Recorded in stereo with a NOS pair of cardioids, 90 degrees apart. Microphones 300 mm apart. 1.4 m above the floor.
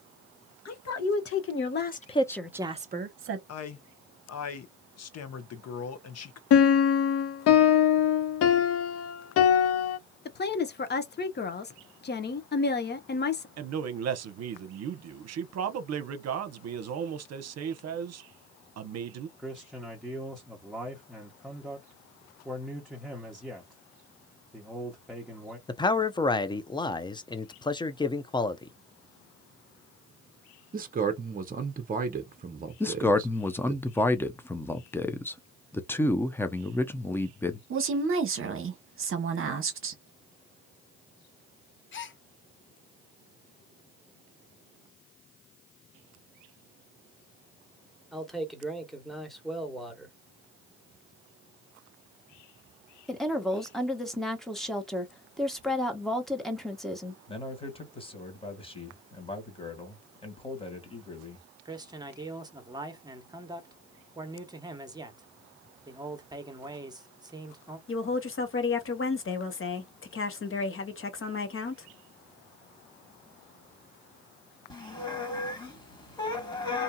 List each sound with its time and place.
0.7 s a woman speaking: 60° left, 1.6 m; by 3.4 s 50° right, 1.0 m
3.5 s a man speaking: 55° left, 0.9 m
6.5 s a piano: 55° left, 0.5 m
10.2 s a woman speaking: 35° left, 0.8 m
13.6 s a man speaking: 55° right, 0.8 m
19.4 s a man speaking: straight ahead, 1.0 m
25.7 s a man speaking: 15° left, 0.6 m
30.7 s a man speaking: 30° right, 0.7 m
32.8 s a man speaking: 10° left, 0.6 m
37.7 s a woman speaking: 45° right, 1.0 m
41.9 s a gasp: 40° left, 0.8 m
48.1 s a man speaking: straight ahead, 1.3 m
53.1 s a woman speaking: straight ahead, 1.0 m
57.3 s a man speaking: 20° left, 1.6 m
61.6 s a man speaking: 15° right, 1.1 m
67.9 s a woman speaking: 45° left, 1.4 m
74.7 s a squeak: 15° left, 1.6 m